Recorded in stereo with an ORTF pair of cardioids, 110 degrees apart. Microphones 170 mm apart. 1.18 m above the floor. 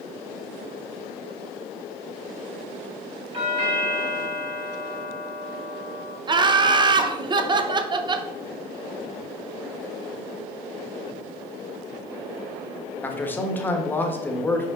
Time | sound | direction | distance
3.3 | a doorbell | 35° right | 1.9 m
6.3 | laughter | 25° right | 0.9 m
13.0 | a man speaking | 10° left | 1.2 m